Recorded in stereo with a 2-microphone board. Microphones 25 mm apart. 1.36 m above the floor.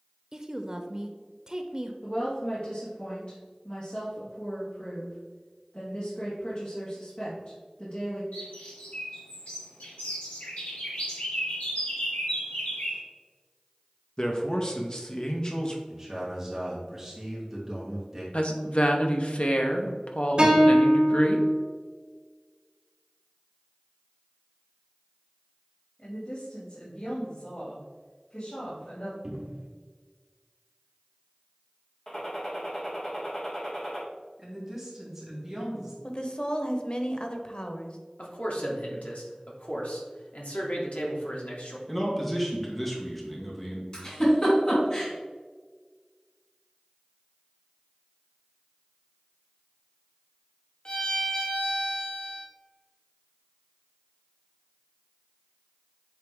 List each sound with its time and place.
0.3 s a woman speaking: 25° right (ahead or behind), 0.5 m
2.0 s a woman speaking: 55° left (ahead or behind), 2 m
8.3 s a bird: 70° left (ahead or behind), 2 m
14.2 s a man speaking: 35° left (ahead or behind), 1.1 m
15.9 s a man speaking: 15° right (ahead or behind), 2 m
18.3 s a woman speaking: 55° left (ahead or behind), 0.9 m
20.4 s a guitar: 40° right (ahead or behind), 2.5 m
26.0 s a woman speaking: 70° left (ahead or behind), 2.5 m
29.2 s a cupboard door: 30° right (ahead or behind), 1.1 m
32.1 s a gunshot: 25° left (ahead or behind), 1.8 m
34.4 s a woman speaking: 15° right (ahead or behind), 2.5 m
36.0 s a woman speaking: 45° left (ahead or behind), 0.8 m
38.2 s a man speaking: 80° left, 1.6 m
41.9 s a man speaking: 5° left (ahead or behind), 1.6 m
43.9 s a giggle: 35° left (ahead or behind), 2 m
50.9 s a violin: 45° left (ahead or behind), 1.3 m